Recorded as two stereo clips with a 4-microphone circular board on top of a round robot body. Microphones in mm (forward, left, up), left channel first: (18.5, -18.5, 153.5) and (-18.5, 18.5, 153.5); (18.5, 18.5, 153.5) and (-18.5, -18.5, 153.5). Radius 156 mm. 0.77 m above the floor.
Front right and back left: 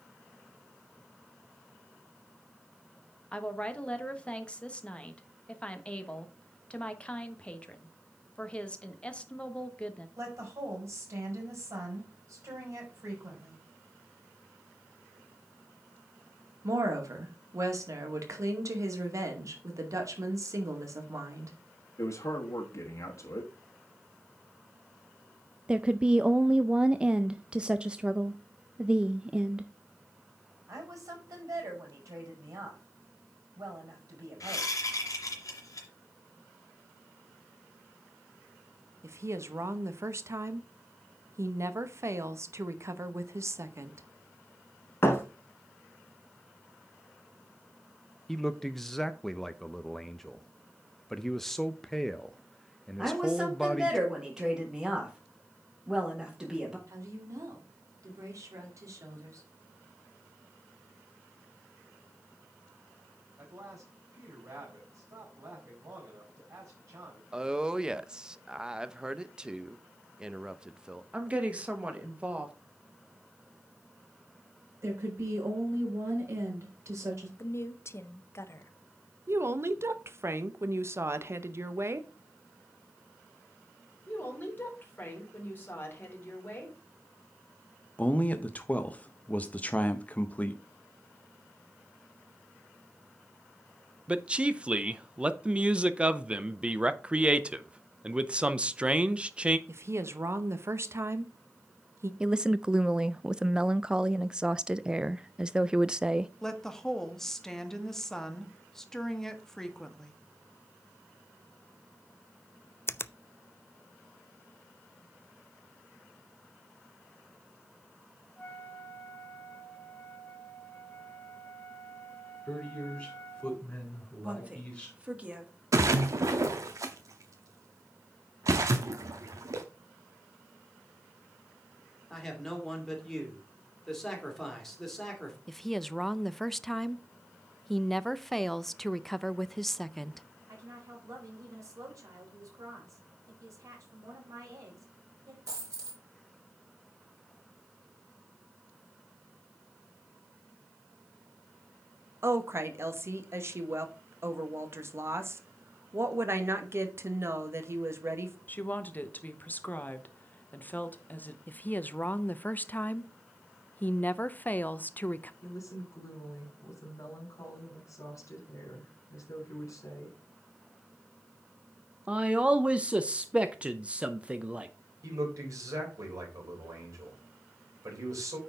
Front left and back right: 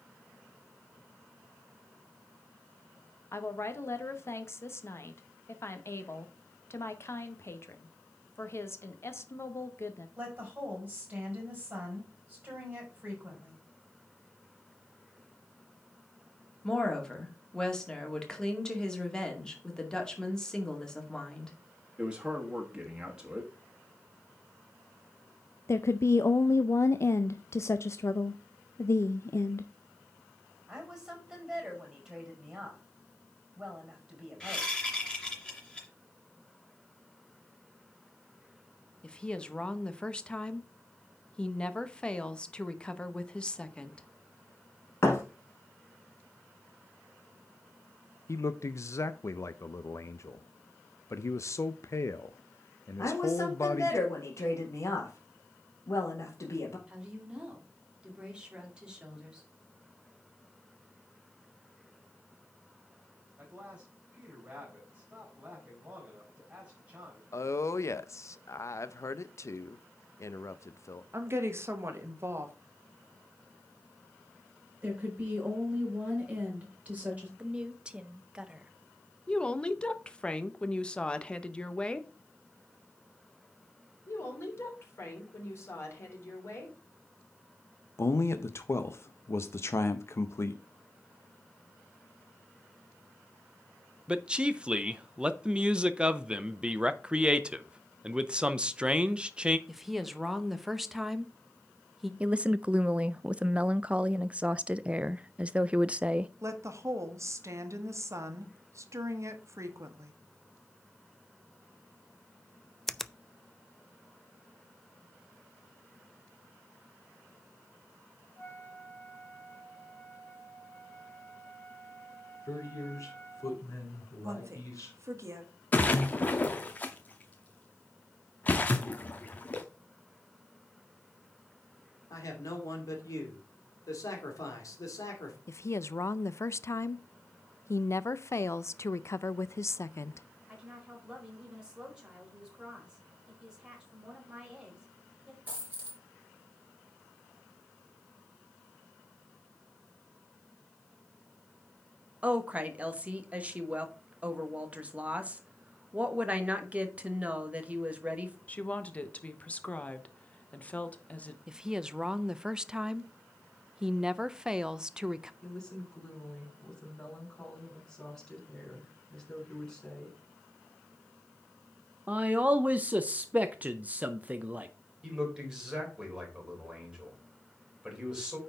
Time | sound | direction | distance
3.3 | a woman speaking | 20° left | 1.4 m
10.2 | a woman speaking | 165° left | 5 m
16.6 | a woman speaking | 120° left | 2.5 m
22.0 | a man speaking | 55° right | 1.6 m
25.7 | a woman speaking | 65° left | 0.6 m
30.7 | a woman speaking | 150° left | 5.5 m
34.4 | a whoosh | 30° right | 3 m
39.0 | a woman speaking | 115° left | 1.1 m
45.0 | a thud | straight ahead | 0.8 m
48.3 | a man speaking | 35° left | 0.6 m
53.0 | a woman speaking | 55° left | 2.0 m
56.9 | a woman speaking | 150° left | 2.5 m
63.4 | a man speaking | 160° left | 4 m
67.3 | a woman speaking | 60° left | 0.7 m
71.1 | a woman speaking | 160° right | 1.7 m
74.8 | a woman speaking | 165° left | 4.5 m
77.4 | a woman speaking | 65° right | 0.9 m
79.3 | a woman speaking | 115° left | 1.0 m
84.1 | a woman speaking | 10° left | 3.5 m
88.0 | a man speaking | 15° left | 0.8 m
94.1 | a man speaking | 175° left | 0.9 m
99.7 | a woman speaking | 140° left | 1.2 m
102.2 | a woman speaking | 170° right | 0.6 m
106.4 | a woman speaking | 125° right | 1.5 m
112.9 | a finger snap | 35° right | 0.6 m
118.4 | a flute | 10° left | 2.5 m
122.5 | a man speaking | 25° left | 4 m
124.2 | a woman speaking | 160° right | 2 m
125.7 | a splash | 105° left | 0.5 m
132.1 | a man speaking | 35° left | 3 m
135.5 | a woman speaking | 40° left | 0.6 m
140.5 | a woman speaking | 150° left | 4 m
145.5 | a dropped coin | 165° left | 5 m
152.2 | a woman speaking | 165° left | 1.5 m
158.5 | a woman speaking | 5° right | 1.3 m
161.5 | a woman speaking | 70° right | 0.8 m
165.4 | a woman speaking | 35° right | 3.5 m
172.1 | a man speaking | 175° right | 0.8 m
175.0 | a man speaking | 150° left | 3.5 m